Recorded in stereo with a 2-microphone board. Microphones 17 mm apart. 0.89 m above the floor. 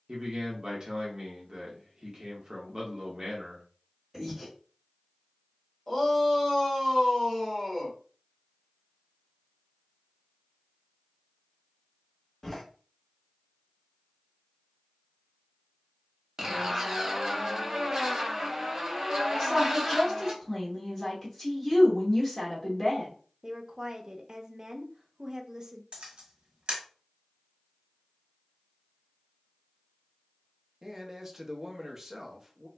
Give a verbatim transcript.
He began by telling me that he came from Ludlow Manor. You ca Oh! I saw her just as plainly as I could see you when you sat up in bed. They were quieted as men who have listened. And as to the woman herself,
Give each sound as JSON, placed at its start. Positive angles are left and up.
{"t": 0.1, "sound": "a man speaking", "side_deg": -50, "distance_m": 0.8}
{"t": 4.1, "sound": "breathing", "side_deg": -15, "distance_m": 1.6}
{"t": 5.9, "sound": "a shout", "side_deg": 20, "distance_m": 1.6}
{"t": 12.4, "sound": "a door slam", "side_deg": 20, "distance_m": 1.1}
{"t": 16.4, "sound": "a zipper", "side_deg": -30, "distance_m": 0.8}
{"t": 19.3, "sound": "a woman speaking", "side_deg": 15, "distance_m": 1.3}
{"t": 23.4, "sound": "a woman speaking", "side_deg": -35, "distance_m": 0.5}
{"t": 25.9, "sound": "a camera shutter", "side_deg": -80, "distance_m": 1.0}
{"t": 30.8, "sound": "a man speaking", "side_deg": -25, "distance_m": 0.7}